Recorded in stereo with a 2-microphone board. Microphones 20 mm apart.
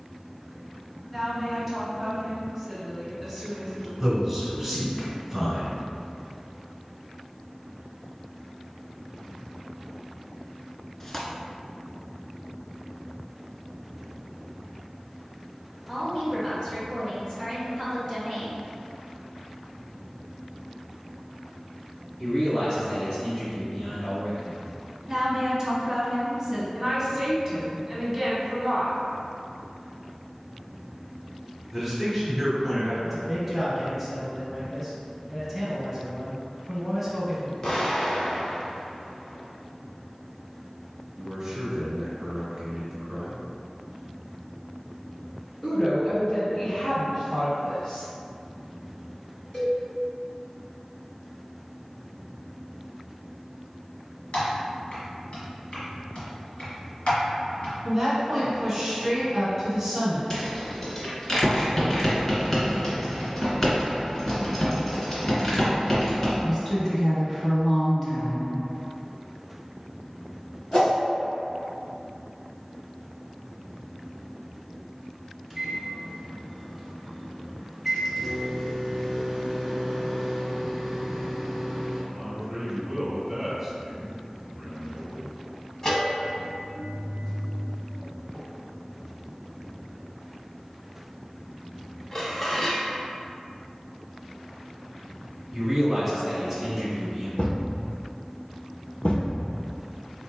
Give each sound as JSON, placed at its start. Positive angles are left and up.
{"t": 1.1, "sound": "a woman speaking", "side_deg": 0, "distance_m": 1.2}
{"t": 4.0, "sound": "a man speaking", "side_deg": -5, "distance_m": 1.3}
{"t": 11.0, "sound": "tearing paper", "side_deg": 20, "distance_m": 0.5}
{"t": 15.9, "sound": "a woman speaking", "side_deg": 20, "distance_m": 1.8}
{"t": 22.2, "sound": "a man speaking", "side_deg": 40, "distance_m": 1.4}
{"t": 25.1, "sound": "a woman speaking", "side_deg": -20, "distance_m": 1.2}
{"t": 26.8, "sound": "a woman speaking", "side_deg": -15, "distance_m": 1.2}
{"t": 31.7, "sound": "a man speaking", "side_deg": 5, "distance_m": 1.3}
{"t": 33.0, "sound": "a man speaking", "side_deg": 5, "distance_m": 1.4}
{"t": 37.6, "sound": "an explosion", "side_deg": 45, "distance_m": 1.1}
{"t": 41.2, "sound": "a man speaking", "side_deg": -30, "distance_m": 1.1}
{"t": 45.6, "sound": "a woman speaking", "side_deg": 25, "distance_m": 1.9}
{"t": 49.5, "sound": "a cowbell", "side_deg": 30, "distance_m": 2.0}
{"t": 54.3, "sound": "typing on a keyboard", "side_deg": 65, "distance_m": 2.0}
{"t": 57.8, "sound": "a woman speaking", "side_deg": -20, "distance_m": 1.4}
{"t": 60.3, "sound": "a rattle", "side_deg": 25, "distance_m": 1.6}
{"t": 66.4, "sound": "a woman speaking", "side_deg": 20, "distance_m": 1.1}
{"t": 70.7, "sound": "a whoosh", "side_deg": 35, "distance_m": 2.0}
{"t": 75.5, "sound": "a microwave", "side_deg": 5, "distance_m": 1.1}
{"t": 82.1, "sound": "a man speaking", "side_deg": 5, "distance_m": 1.5}
{"t": 85.8, "sound": "a bell", "side_deg": 25, "distance_m": 0.7}
{"t": 92.1, "sound": "dishes clattering", "side_deg": 25, "distance_m": 0.7}
{"t": 95.5, "sound": "a man speaking", "side_deg": -5, "distance_m": 1.2}
{"t": 97.4, "sound": "a thud", "side_deg": 75, "distance_m": 0.8}